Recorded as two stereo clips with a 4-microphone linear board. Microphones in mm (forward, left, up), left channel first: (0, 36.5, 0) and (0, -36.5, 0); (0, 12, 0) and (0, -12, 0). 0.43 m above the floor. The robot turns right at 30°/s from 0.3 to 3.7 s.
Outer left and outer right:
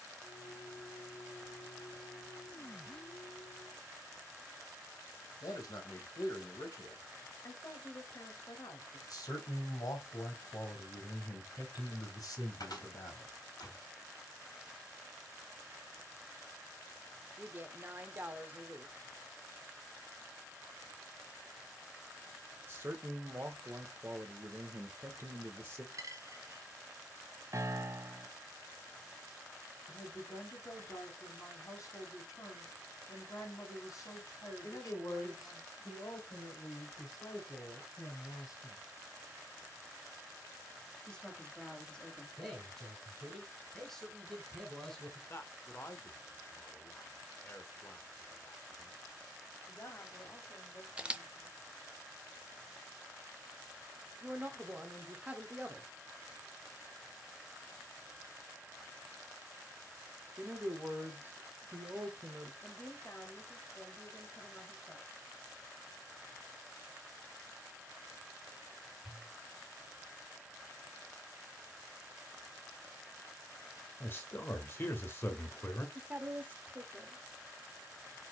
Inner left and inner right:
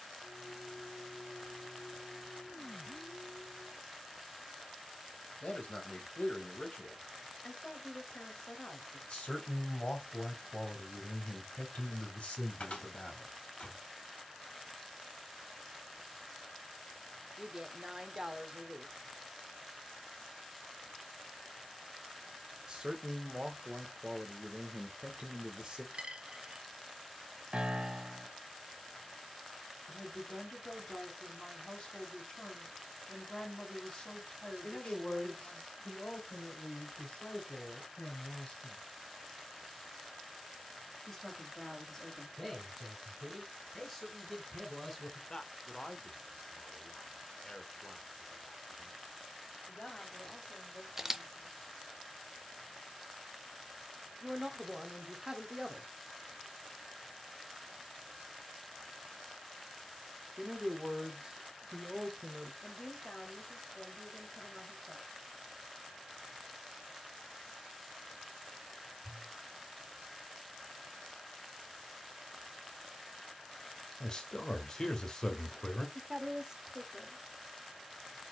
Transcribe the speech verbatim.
That is not made clear in the ritual. I thought he was kind of cut off. Certain moth-like quality within him kept him in the vicinity of the battle. You get nine dollars a week. Certain moth-like quality within him kept him in the vicinity. It had begun to go dark when my household returned, and grandmother was so tired. In other words, he ultimately disposed him last night. He struck his brow with his urban. They, Joe continued, they certainly did tell us what he thought. What I did. Oh, air flat. Yeah, they also invested. You are not the one, and you haven't the other. In other words, the ultimate... And being found, Missus Van Degen putting on his shirt. My stars, here's a sudden clearance. The Federalist paper.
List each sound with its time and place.
5.4 s a man speaking: 60° left (ahead or behind), 2.5 m
7.4 s a woman speaking: 55° left (ahead or behind), 1.7 m
9.1 s a man speaking: 60° left (ahead or behind), 3 m
12.6 s a cupboard door: 65° left (ahead or behind), 3 m
17.4 s a woman speaking: 30° right (ahead or behind), 1.0 m
22.7 s a man speaking: 30° right (ahead or behind), 1.1 m
25.9 s a dropped coin: 50° right (ahead or behind), 0.9 m
27.5 s a piano: 45° right (ahead or behind), 0.8 m
29.9 s a woman speaking: 50° left (ahead or behind), 2.5 m
34.6 s a man speaking: 60° left (ahead or behind), 2.5 m
41.1 s a woman speaking: 15° left (ahead or behind), 2.5 m
42.4 s a man speaking: 5° left (ahead or behind), 3 m
45.3 s a man speaking: 35° left (ahead or behind), 1.1 m
49.7 s a woman speaking: 45° left (ahead or behind), 2.5 m
51.0 s a camera shutter: 15° right (ahead or behind), 0.6 m
54.2 s a man speaking: 20° right (ahead or behind), 1.2 m
60.4 s a man speaking: 30° right (ahead or behind), 0.9 m
62.6 s a woman speaking: 20° left (ahead or behind), 1.7 m
69.0 s a pop: 5° right (ahead or behind), 1.6 m
74.0 s a man speaking: 30° left (ahead or behind), 1.1 m
76.0 s a woman speaking: 25° right (ahead or behind), 1.0 m